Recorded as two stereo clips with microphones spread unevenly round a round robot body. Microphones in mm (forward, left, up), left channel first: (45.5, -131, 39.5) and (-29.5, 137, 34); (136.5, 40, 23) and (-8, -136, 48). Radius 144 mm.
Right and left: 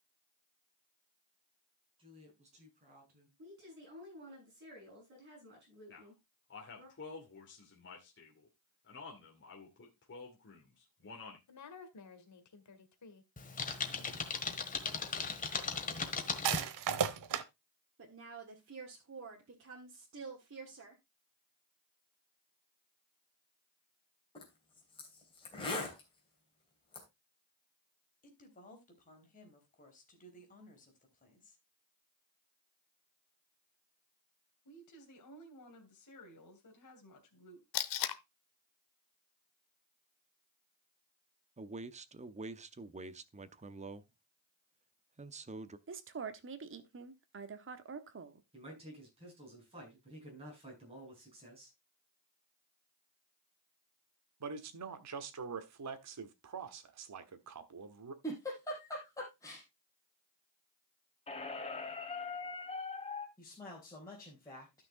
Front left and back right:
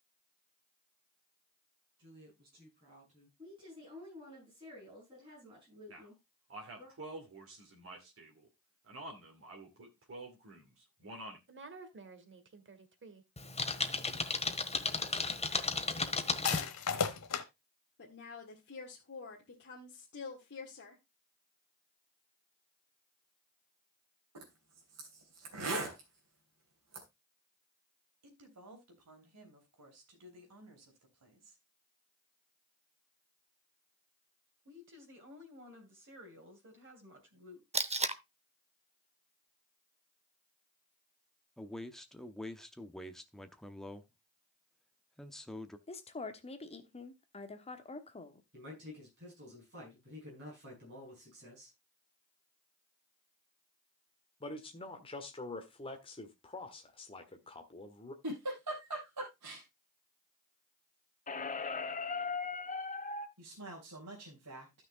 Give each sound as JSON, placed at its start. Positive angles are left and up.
{"t": 2.0, "sound": "a woman speaking", "azimuth_deg": 180, "distance_m": 5.5}
{"t": 3.4, "sound": "a woman speaking", "azimuth_deg": 155, "distance_m": 7.0}
{"t": 5.9, "sound": "a man speaking", "azimuth_deg": -120, "distance_m": 2.5}
{"t": 11.5, "sound": "a woman speaking", "azimuth_deg": -95, "distance_m": 2.0}
{"t": 13.4, "sound": "typing on a keyboard", "azimuth_deg": -10, "distance_m": 1.4}
{"t": 16.4, "sound": "a rattle", "azimuth_deg": 85, "distance_m": 0.9}
{"t": 18.0, "sound": "a woman speaking", "azimuth_deg": 70, "distance_m": 1.8}
{"t": 24.4, "sound": "a zipper", "azimuth_deg": -145, "distance_m": 3.0}
{"t": 28.2, "sound": "a woman speaking", "azimuth_deg": -135, "distance_m": 3.5}
{"t": 34.6, "sound": "a woman speaking", "azimuth_deg": -95, "distance_m": 2.5}
{"t": 37.7, "sound": "tape being pulled", "azimuth_deg": -65, "distance_m": 0.9}
{"t": 41.6, "sound": "a man speaking", "azimuth_deg": 125, "distance_m": 0.7}
{"t": 45.9, "sound": "a woman speaking", "azimuth_deg": 95, "distance_m": 1.2}
{"t": 48.5, "sound": "a man speaking", "azimuth_deg": 175, "distance_m": 6.0}
{"t": 54.4, "sound": "a man speaking", "azimuth_deg": 115, "distance_m": 1.4}
{"t": 58.2, "sound": "a giggle", "azimuth_deg": -155, "distance_m": 3.5}
{"t": 61.3, "sound": "a squeak", "azimuth_deg": -5, "distance_m": 1.2}
{"t": 63.4, "sound": "a man speaking", "azimuth_deg": -150, "distance_m": 3.5}